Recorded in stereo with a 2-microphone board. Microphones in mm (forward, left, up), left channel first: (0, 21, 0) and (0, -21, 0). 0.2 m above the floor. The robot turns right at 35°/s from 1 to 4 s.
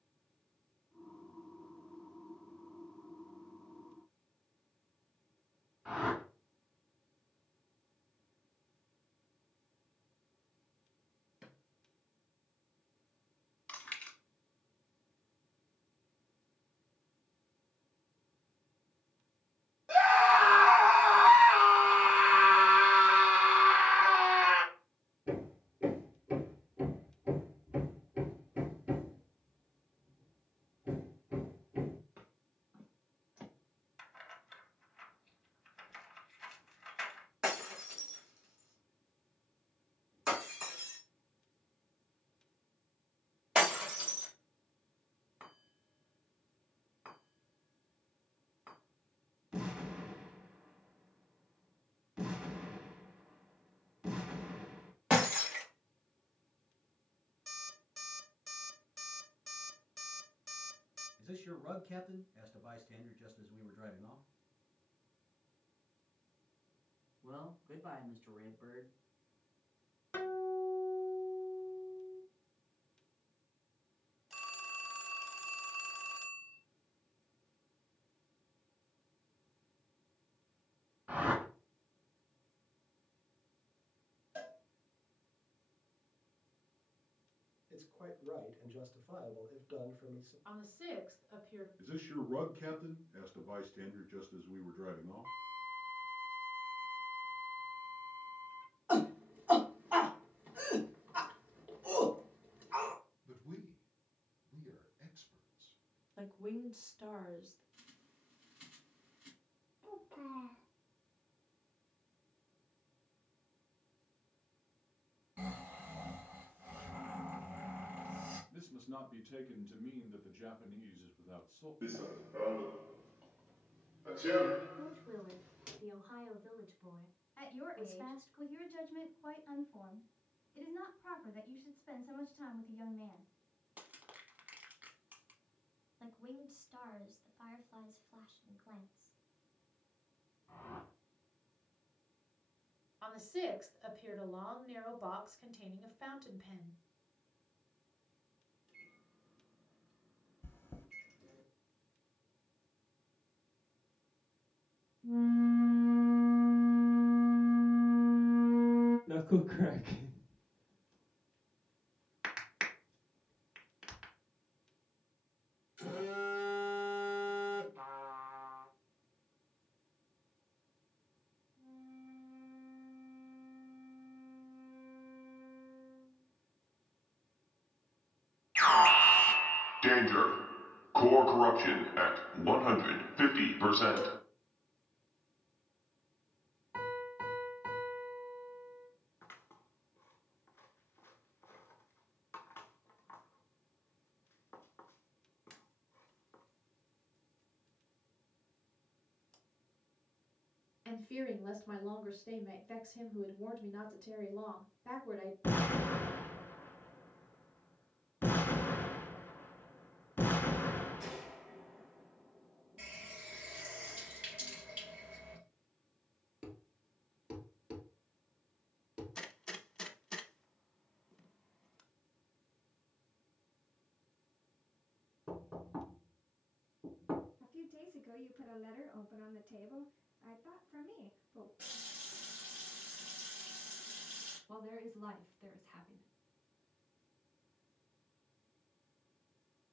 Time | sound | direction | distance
5.8 | a whoosh | 15° right (ahead or behind) | 1.6 m
11.4 | a drawer | 10° right (ahead or behind) | 1.6 m
13.7 | chewing | 25° left (ahead or behind) | 1.2 m
19.9 | a scream | 20° right (ahead or behind) | 1.4 m
25.3 | hammering | 30° right (ahead or behind) | 1.6 m
32.2 | footsteps | 50° right (ahead or behind) | 2.5 m
34.0 | keys jangling | centre (ahead or behind) | 0.7 m
37.4 | breaking glass | 20° right (ahead or behind) | 2.5 m
43.5 | breaking glass | 25° right (ahead or behind) | 2.0 m
45.4 | a chime | 30° right (ahead or behind) | 1.9 m
49.5 | an explosion | 20° right (ahead or behind) | 0.9 m
55.1 | breaking glass | 35° right (ahead or behind) | 2.5 m
57.5 | an alarm clock | 5° left (ahead or behind) | 1.1 m
61.2 | a man speaking | 15° right (ahead or behind) | 1.3 m
67.2 | a man speaking | 40° right (ahead or behind) | 1.5 m
70.1 | a guitar | 55° left (ahead or behind) | 0.8 m
74.3 | a phone ringing | 5° right (ahead or behind) | 0.8 m
81.1 | a whoosh | 40° right (ahead or behind) | 1.0 m
84.3 | a cowbell | 40° right (ahead or behind) | 2 m
87.7 | a man speaking | 35° right (ahead or behind) | 1.9 m
90.5 | a woman speaking | 35° right (ahead or behind) | 1.4 m
91.8 | a man speaking | 45° right (ahead or behind) | 2.5 m
95.2 | a trumpet | 55° right (ahead or behind) | 0.6 m
98.9 | a shout | 40° right (ahead or behind) | 1.2 m
103.2 | a man speaking | 45° right (ahead or behind) | 2.5 m
106.2 | a woman speaking | 20° right (ahead or behind) | 1.1 m
107.7 | a bird | 20° right (ahead or behind) | 2 m
109.8 | a child speaking | 25° right (ahead or behind) | 1.6 m
115.4 | snoring | 45° right (ahead or behind) | 1.5 m
118.5 | a man speaking | 15° right (ahead or behind) | 2.5 m
121.8 | running footsteps | 75° right (ahead or behind) | 0.5 m
124.8 | a woman speaking | 30° right (ahead or behind) | 2.5 m
127.4 | a woman speaking | 25° left (ahead or behind) | 1.5 m
133.8 | crushing | 40° right (ahead or behind) | 0.7 m
136.0 | a woman speaking | 20° right (ahead or behind) | 1.1 m
140.5 | a whoosh | 55° left (ahead or behind) | 1.0 m
143.0 | a woman speaking | 10° right (ahead or behind) | 1.2 m
148.7 | a microwave | 10° right (ahead or behind) | 1.0 m
150.4 | chewing | 60° left (ahead or behind) | 0.8 m
155.0 | a flute | 30° right (ahead or behind) | 2 m
159.1 | a crack | 15° right (ahead or behind) | 1.2 m
165.8 | a phone buzzing | 40° right (ahead or behind) | 2.5 m
167.8 | a trumpet | 50° right (ahead or behind) | 0.5 m
171.6 | a flute | 45° right (ahead or behind) | 1.6 m
178.6 | an alarm | 30° left (ahead or behind) | 1.2 m
184.0 | a cowbell | 30° left (ahead or behind) | 1.3 m
186.7 | a piano | 40° right (ahead or behind) | 1.1 m
189.2 | scissors | 70° left (ahead or behind) | 0.6 m
195.5 | a pop | 15° left (ahead or behind) | 1.3 m
200.8 | a woman speaking | 5° left (ahead or behind) | 1.2 m
205.4 | an explosion | 55° left (ahead or behind) | 0.7 m
211.0 | a gunshot | 10° right (ahead or behind) | 1.1 m
212.8 | a running tap | 30° right (ahead or behind) | 1.6 m
216.4 | a thud | 25° right (ahead or behind) | 1.1 m
219.2 | a gunshot | 15° left (ahead or behind) | 0.5 m
225.3 | knocking | 25° right (ahead or behind) | 2 m
227.4 | a woman speaking | 40° right (ahead or behind) | 2 m
231.6 | a running tap | 35° right (ahead or behind) | 2 m
234.5 | a woman speaking | 25° right (ahead or behind) | 2.5 m